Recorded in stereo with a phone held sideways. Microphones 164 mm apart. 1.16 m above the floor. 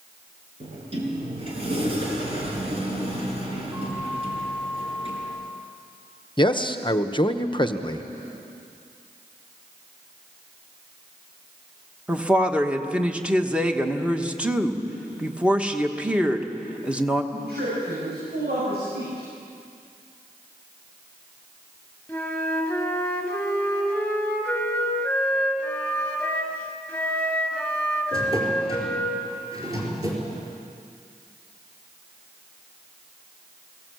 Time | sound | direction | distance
0.6 | a sliding door | 35° right (ahead or behind) | 5 m
6.4 | a man speaking | 30° left (ahead or behind) | 0.9 m
12.1 | a woman speaking | 5° right (ahead or behind) | 1.3 m
17.3 | a woman speaking | 80° right | 7 m
22.1 | a flute | 10° left (ahead or behind) | 3 m
28.1 | a drawer | 20° right (ahead or behind) | 4.5 m